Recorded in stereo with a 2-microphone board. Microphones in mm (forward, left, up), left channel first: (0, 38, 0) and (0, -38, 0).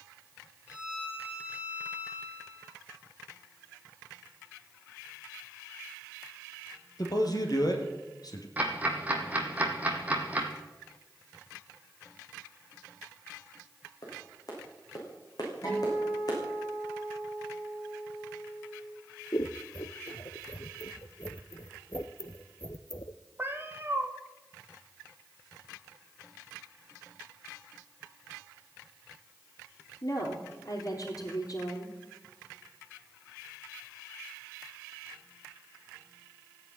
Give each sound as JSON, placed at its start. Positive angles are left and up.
{"t": 0.7, "sound": "a violin", "side_deg": -15, "distance_m": 3.0}
{"t": 7.0, "sound": "a man speaking", "side_deg": 55, "distance_m": 3.0}
{"t": 8.6, "sound": "ticking", "side_deg": -20, "distance_m": 2.5}
{"t": 14.0, "sound": "a clap", "side_deg": 55, "distance_m": 5.5}
{"t": 15.6, "sound": "a guitar", "side_deg": 45, "distance_m": 9.5}
{"t": 19.3, "sound": "scissors", "side_deg": 60, "distance_m": 1.0}
{"t": 23.4, "sound": "a cat meowing", "side_deg": -25, "distance_m": 1.4}
{"t": 30.0, "sound": "a woman speaking", "side_deg": 50, "distance_m": 3.5}